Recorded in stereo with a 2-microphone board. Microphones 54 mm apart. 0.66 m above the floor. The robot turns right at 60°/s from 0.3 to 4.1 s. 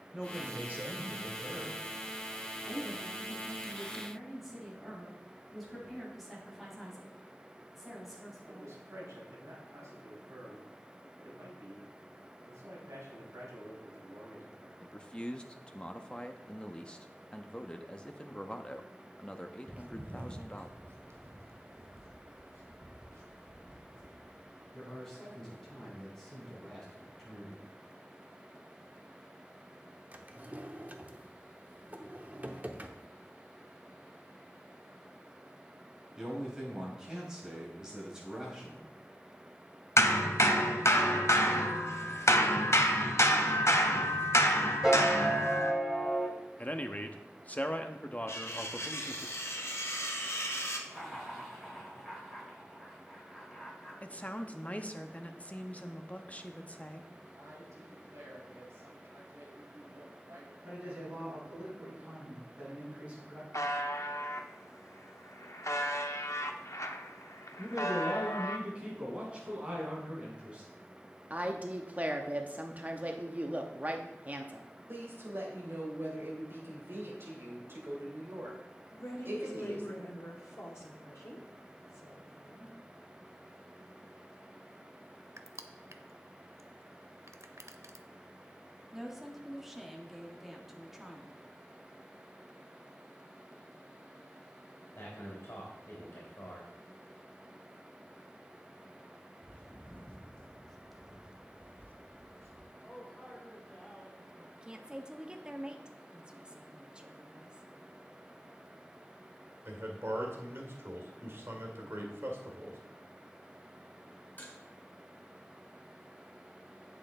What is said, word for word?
Nobody makes anything with her. Abraham, the Sumerian city of Ur, was prepared to sacrifice Isaac, Sarah's firstborn. It's fragile, they're not possibly firm. It might be. It's like matching the fragile with the warming. It refused to modify it in the least and voted, as if in bravado, another eight hundred thousand dollars. There are seconds of time that seem to last eternity. The only thing one can't say is that it's rational. At any rate, Sarah and her daughter are proposing to... It sounds nicer than it seems in the book, she would say. But it is a law of political economy that an increased production. You may rely on me to keep a watchful eye on her interests. I declare, Bibb, sometimes lately you look right handsome. Please to let me know whether it would be convenient to you to go to New York. Ready if you remember false impression. No sentiment of shame gave a damp to her charm. That kind of talk didn't get far. Can't say till we get there, mate. They had bards and minstrels who sung at the great festivals.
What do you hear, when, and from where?
0.1 s a man speaking: 165° right, 2.5 m; by 1.8 s 75° right, 2.5 m
2.6 s a woman speaking: 95° left, 4 m; by 8.8 s straight behind, 4 m
8.5 s a man speaking: 65° right (ahead or behind), 4.5 m
14.8 s a man speaking: 20° left (ahead or behind), 0.5 m
19.7 s footsteps: 20° right (ahead or behind), 0.7 m; by 24.6 s 50° right (ahead or behind), 5.5 m
24.7 s a man speaking: 10° left (ahead or behind), 5 m
30.1 s a drawer: 30° right (ahead or behind), 0.7 m
36.1 s a man speaking: 15° right (ahead or behind), 4 m
40.0 s hammering: 60° left (ahead or behind), 0.9 m
44.8 s a piano: 10° right (ahead or behind), 1.9 m
46.6 s a man speaking: 30° left (ahead or behind), 0.6 m
48.3 s cutlery clinking: 60° left (ahead or behind), 1.3 m
50.9 s laughter: centre (ahead or behind), 3.5 m
54.0 s a woman speaking: 25° left (ahead or behind), 0.7 m
57.4 s a woman speaking: 55° right (ahead or behind), 5.5 m
60.6 s a man speaking: 25° right (ahead or behind), 5.5 m
63.5 s a buzzer: 75° left (ahead or behind), 0.8 m
67.6 s a man speaking: 20° right (ahead or behind), 4.5 m
71.3 s a woman speaking: 30° right (ahead or behind), 0.6 m
74.9 s a woman speaking: 50° right (ahead or behind), 3 m
78.9 s a woman speaking: 60° left (ahead or behind), 1.4 m
85.4 s crushing: 65° right (ahead or behind), 0.6 m
88.9 s a woman speaking: 5° right (ahead or behind), 1.3 m
94.9 s a man speaking: 50° left (ahead or behind), 3.5 m
99.4 s footsteps: 40° left (ahead or behind), 2.5 m; by 102.7 s 60° right (ahead or behind), 2 m
102.8 s a man speaking: 5° left (ahead or behind), 3.5 m
104.5 s a woman speaking: 15° right (ahead or behind), 0.6 m
109.7 s a man speaking: 50° right (ahead or behind), 2 m
114.4 s dishes clattering: 35° left (ahead or behind), 1.8 m